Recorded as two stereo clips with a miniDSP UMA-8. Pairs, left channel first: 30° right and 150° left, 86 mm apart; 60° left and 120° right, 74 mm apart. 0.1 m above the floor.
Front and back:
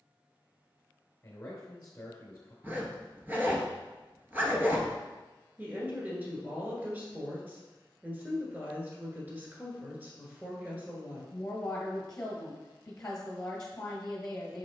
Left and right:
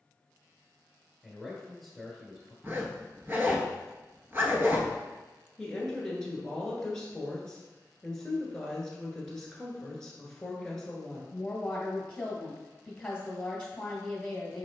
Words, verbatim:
And right from the start, he was popular. He entered into all of their sports and sympathized with the discomforts of Forecastle water. More water would kill them because the large quantity of air they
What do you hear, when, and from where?
1.2 s a man speaking: 20° right, 1.3 m
2.6 s a zipper: 160° right, 0.8 m
5.6 s a woman speaking: 130° left, 1.4 m
11.3 s a woman speaking: 10° left, 1.4 m